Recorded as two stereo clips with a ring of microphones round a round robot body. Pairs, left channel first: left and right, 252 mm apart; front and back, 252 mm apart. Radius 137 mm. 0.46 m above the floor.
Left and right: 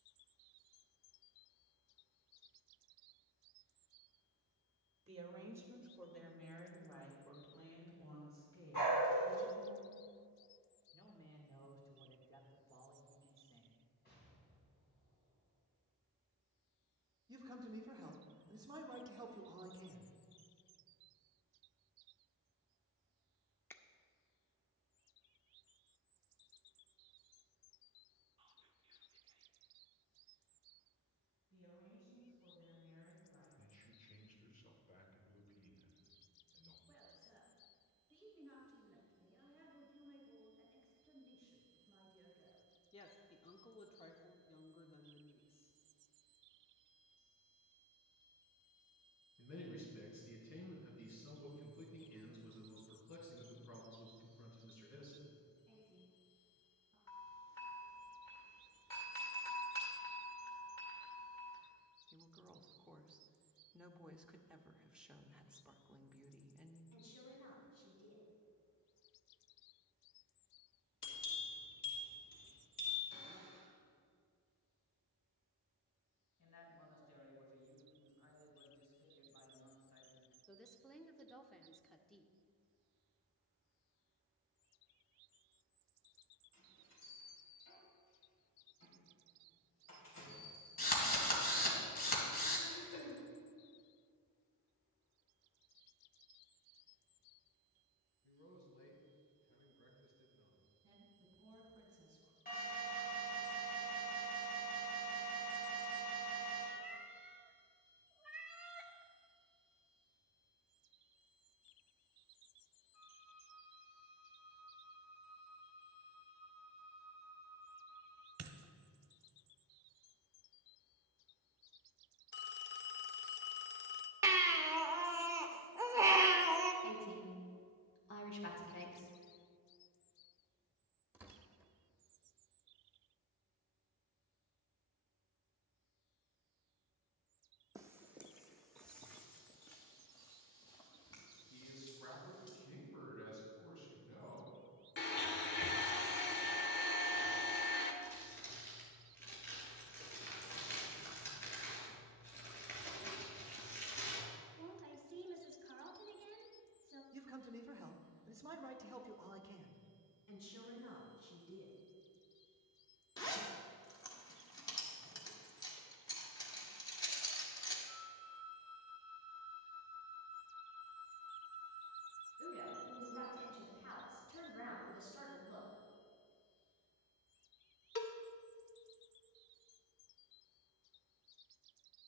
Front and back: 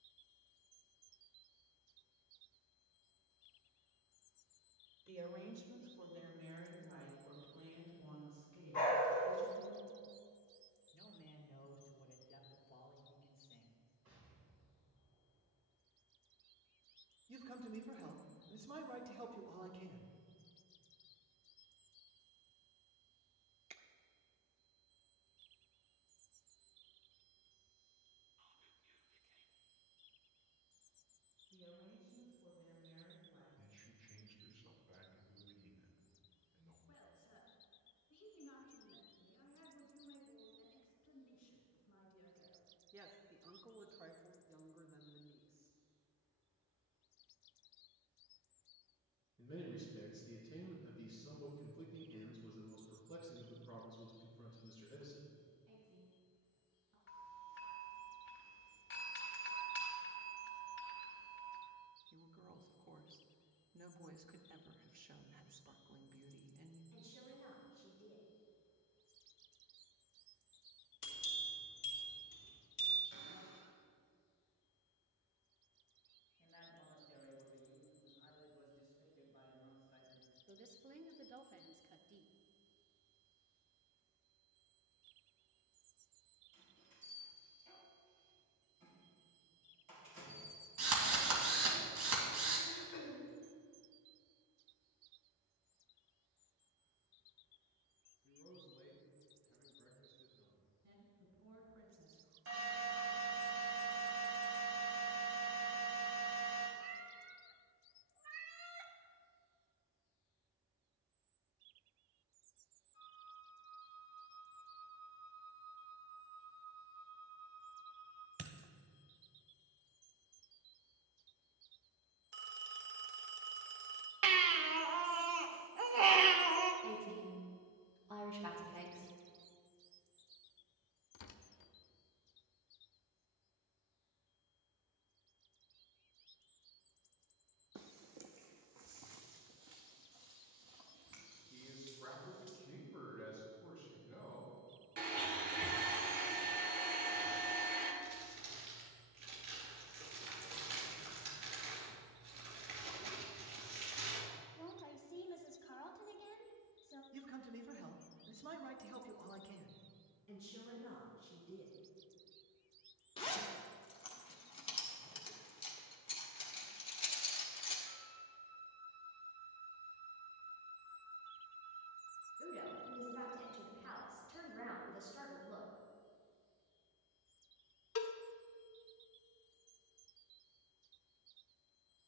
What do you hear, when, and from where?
5.1 s a woman speaking: 135° right, 1.3 m; by 9.7 s 165° left, 7.5 m
8.7 s a dog barking: 85° left, 4 m
10.9 s a man speaking: 20° left, 1.5 m
14.1 s an explosion: 140° left, 4 m
17.3 s a man speaking: 145° right, 1.2 m
23.7 s a finger snap: 160° left, 0.5 m
28.4 s whispering: 140° right, 0.9 m
31.5 s a woman speaking: 110° left, 3 m
33.6 s a man speaking: 140° left, 1.9 m
36.9 s a woman speaking: straight ahead, 2 m
42.9 s a woman speaking: 115° left, 0.7 m
49.4 s a man speaking: 105° left, 4.5 m
55.7 s a woman speaking: 155° right, 3.5 m
57.1 s a doorbell: 15° left, 2.5 m
62.1 s a woman speaking: 175° right, 0.8 m
66.9 s a woman speaking: 115° left, 3.5 m
71.0 s a bell: 45° left, 2.0 m
73.1 s a cupboard door: 145° right, 1.9 m
76.4 s a man speaking: 75° left, 4 m
80.5 s a woman speaking: 175° left, 0.8 m
86.5 s a bell: 115° left, 3.5 m
90.8 s a drill: 145° left, 2 m
92.7 s throat clearing: 35° left, 1.6 m
98.2 s a man speaking: 120° left, 2.5 m
100.8 s a woman speaking: 165° right, 3.5 m
102.5 s an alarm: 140° left, 4 m
106.8 s a cat meowing: 175° right, 1.1 m
112.9 s a flute: 75° left, 1.7 m
118.4 s a dropped coin: 120° right, 0.9 m
122.3 s a phone ringing: 135° left, 0.5 m
124.2 s a baby crying: 165° right, 0.9 m
126.8 s a woman speaking: 115° left, 2.5 m
131.1 s tearing paper: 5° right, 0.6 m
137.8 s footsteps: 165° right, 1.1 m; by 142.5 s 160° left, 3.5 m
141.5 s a man speaking: 115° left, 4 m
145.0 s a blender: 130° left, 1.1 m
148.0 s crumpling: 170° left, 2.5 m
154.6 s a woman speaking: 75° right, 1.0 m
157.1 s a man speaking: 165° right, 1.1 m
160.3 s a woman speaking: 115° left, 4.5 m
163.2 s a zipper: 35° left, 1.3 m
167.8 s a flute: 160° left, 4.5 m
172.4 s a woman speaking: 130° left, 4 m
177.9 s a cowbell: 35° left, 0.6 m